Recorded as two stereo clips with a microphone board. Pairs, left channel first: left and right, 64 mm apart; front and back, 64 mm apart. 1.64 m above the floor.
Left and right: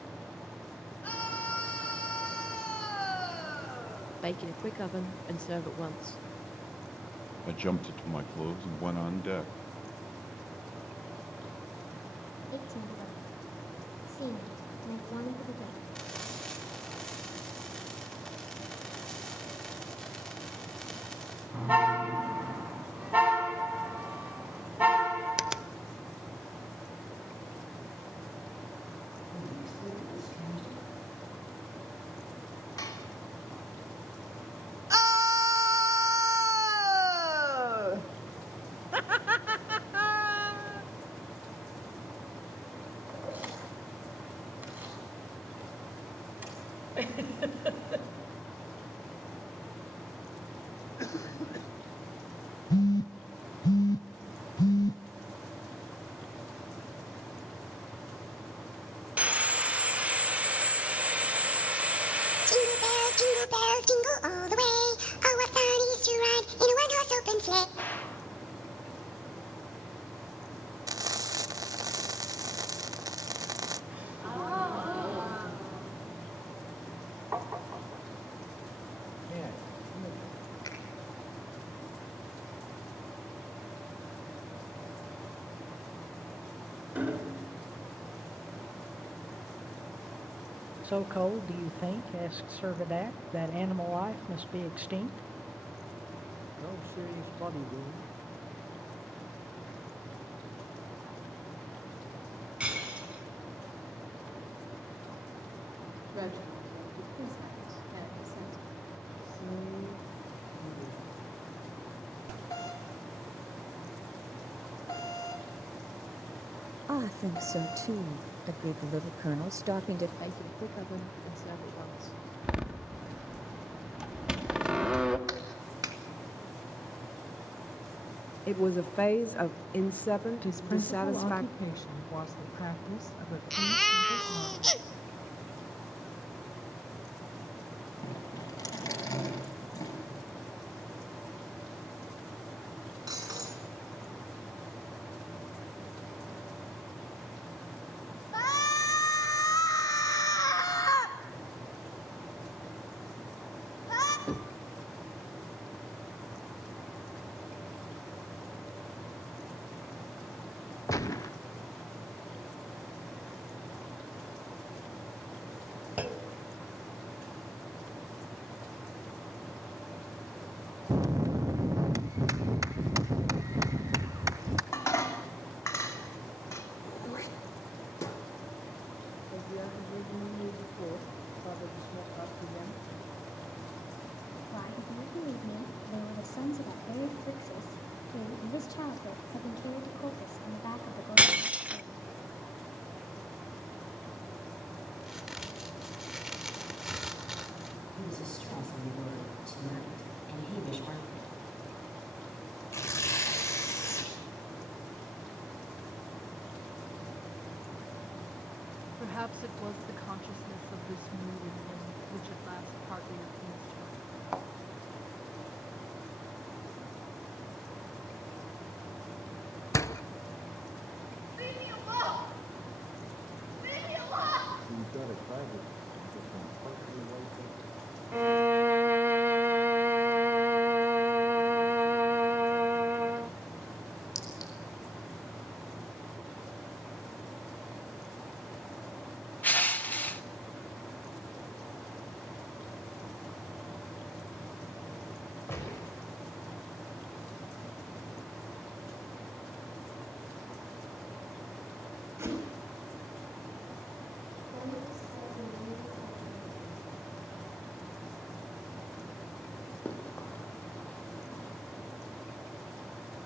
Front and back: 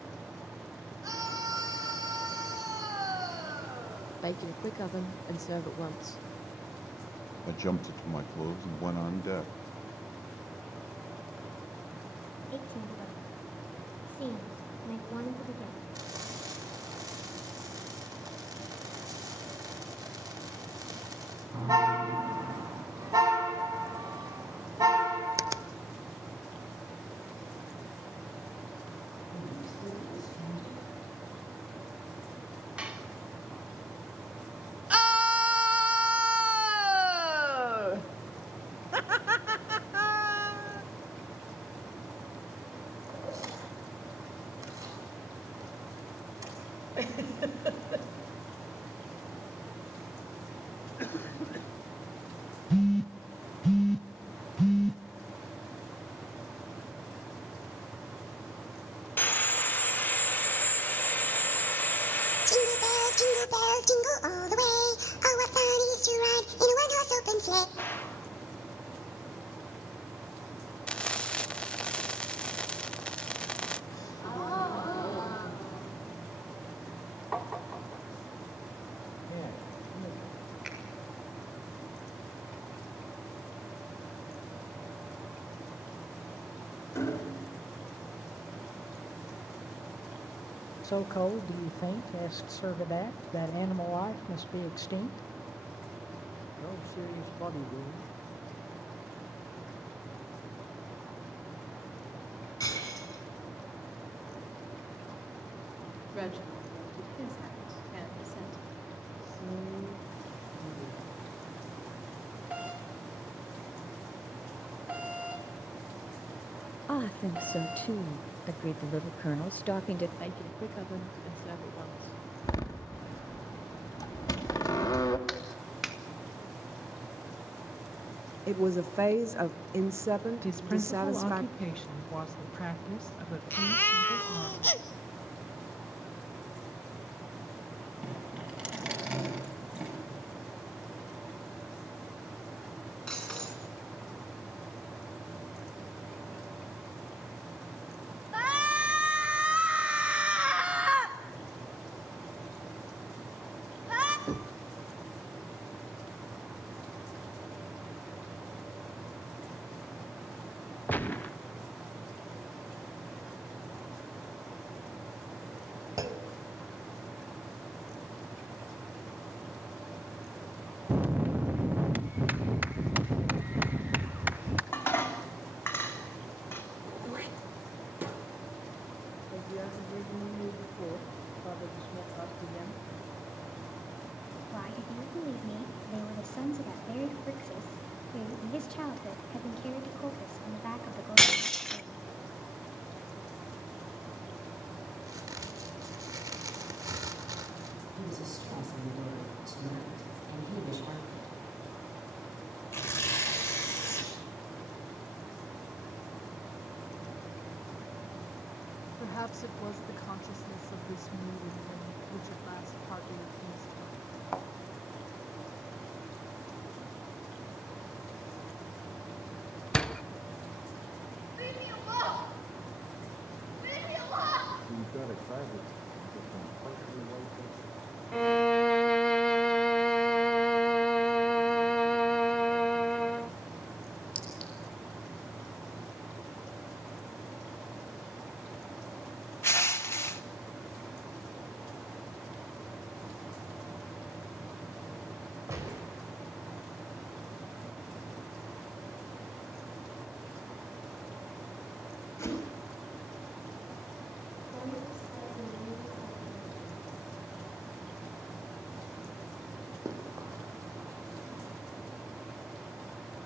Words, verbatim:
Bake in a quick oven and serve at once. I jumped into my clothes and went on deck. eighteen twelve. Scenes. Make one into the game. Jingle bells, jingle all the way. Oh, what fun it is to ride in a one-horse open sleigh. So cold, do you think, asked Servadac, that animal life must be extinct? No serious body wound. Reginald, please and consent. I think so too, agreed the Little Colonel, stopping to bake in a quick oven and serve at once. It was a phase of incessant dissatisfaction. His principal occupation was the practice of a few simple arts. Why, if you believe me, they were the sons of that very Phrixus, who, in his childhood, had been carried to Colchis on the back of the golden steed. He was strong in the word, smart, and he was sharp. Perhaps it was the consciousness of this mood in him which at last partly appeased her. Leave me alone! Leave me alone! He's got excited and just went perfectly white face.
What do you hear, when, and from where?
1.0 s a scream: 155° left, 6 m; by 4.2 s 170° left, 6 m
4.2 s a woman speaking: 20° left, 1.0 m
7.5 s a man speaking: 25° left, 1.0 m
12.5 s a woman speaking: 65° left, 3 m
15.9 s frying: 170° left, 6 m
21.5 s a car horn: 155° right, 5.5 m
25.4 s a finger snap: 165° right, 0.5 m
29.3 s a man speaking: straight ahead, 8 m
32.8 s dishes clattering: 110° left, 3 m
34.9 s a scream: 115° right, 1.1 m
38.9 s laughter: 140° right, 0.9 m
43.1 s keys jangling: 150° right, 8.5 m
47.0 s a giggle: 145° right, 2.5 m
51.0 s a cough: 55° left, 1.2 m
52.7 s a phone buzzing: 85° left, 0.6 m
59.2 s sawing: 35° right, 0.6 m
62.5 s singing: 20° left, 0.8 m
67.8 s a gunshot: 45° left, 1.2 m
70.9 s frying: 75° right, 0.5 m
73.9 s a gasp: 25° right, 2.5 m
77.3 s tapping: 95° right, 1.5 m
79.2 s a man speaking: 20° left, 3 m
80.6 s a finger snap: 100° left, 6.5 m
87.0 s hammering: 30° right, 2 m
90.8 s a man speaking: 20° right, 1.1 m
96.6 s a man speaking: 40° right, 1.3 m
102.6 s breaking glass: 20° right, 5 m
106.1 s a woman speaking: 100° right, 4 m
109.2 s a woman speaking: 90° left, 1.7 m
112.5 s a doorbell: 115° left, 3.5 m
116.9 s a woman speaking: 60° right, 0.6 m
120.2 s a woman speaking: 65° left, 1.7 m
122.4 s a door slam: 10° right, 2.5 m
125.3 s a clap: 95° right, 2 m
128.5 s a woman speaking: 150° left, 0.8 m
130.4 s a woman speaking: 75° left, 2 m
133.5 s a baby crying: 10° left, 0.6 m
138.0 s dripping: 110° left, 10 m
143.1 s breaking glass: 80° right, 6 m
148.3 s a shout: 110° left, 2.5 m
154.3 s knocking: 155° left, 0.6 m
160.9 s a gunshot: 60° left, 0.8 m
166.0 s a clunk: 150° right, 0.9 m
170.9 s a bell: 120° right, 0.7 m
174.7 s dishes clattering: 50° left, 3 m
176.8 s throat clearing: 125° left, 2.5 m
179.3 s a woman speaking: 65° left, 1.7 m
184.5 s a woman speaking: 75° left, 3.5 m
191.2 s breaking glass: 70° right, 0.7 m
195.0 s a crack: 170° right, 2.5 m
198.0 s a woman speaking: 170° left, 9 m
202.7 s tearing paper: 50° left, 5.5 m
209.0 s a woman speaking: 25° right, 0.9 m
214.3 s a thud: 35° right, 1.0 m
219.7 s a door slam: 75° left, 0.7 m
221.4 s a shout: 135° right, 7 m
224.5 s a man speaking: 110° right, 2 m
228.1 s a violin: 75° right, 0.6 m
234.2 s a clink: 70° left, 4.5 m
239.4 s crushing: 35° left, 0.9 m
245.5 s a gunshot: 140° left, 5.5 m
252.2 s a whoosh: 40° right, 5.5 m
254.5 s a woman speaking: 105° right, 9 m
259.9 s running footsteps: 155° left, 4.5 m